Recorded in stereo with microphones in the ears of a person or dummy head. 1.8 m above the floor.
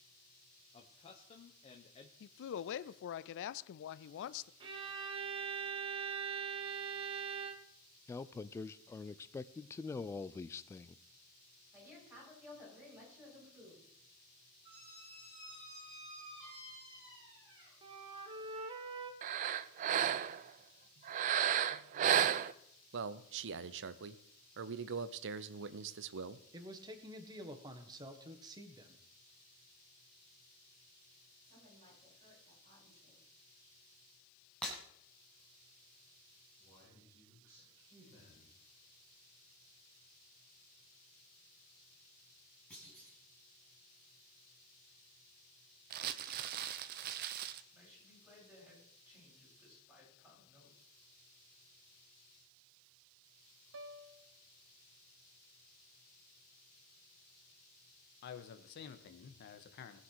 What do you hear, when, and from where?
0.7 s a man speaking: 35° left (ahead or behind), 1.2 m
2.2 s a man speaking: 70° left (ahead or behind), 0.6 m
4.6 s a violin: 30° right (ahead or behind), 0.8 m
8.1 s a man speaking: 15° left (ahead or behind), 0.5 m
11.7 s a woman speaking: 15° right (ahead or behind), 8 m
14.7 s a squeak: 30° right (ahead or behind), 7 m
17.8 s a flute: 30° right (ahead or behind), 1.2 m
19.2 s breathing: 45° right (ahead or behind), 0.5 m
22.9 s a man speaking: 70° right (ahead or behind), 0.8 m
26.5 s a man speaking: 25° right (ahead or behind), 1.5 m
31.4 s a woman speaking: 45° right (ahead or behind), 9 m
34.6 s breaking glass: 5° left (ahead or behind), 1.9 m
36.6 s a man speaking: 30° right (ahead or behind), 7 m
42.7 s a clunk: 5° left (ahead or behind), 4 m
45.9 s crumpling: 60° right (ahead or behind), 0.8 m
47.7 s a man speaking: 15° right (ahead or behind), 9 m
53.7 s a piano: 70° right (ahead or behind), 1.1 m
58.2 s a man speaking: 60° left (ahead or behind), 1.3 m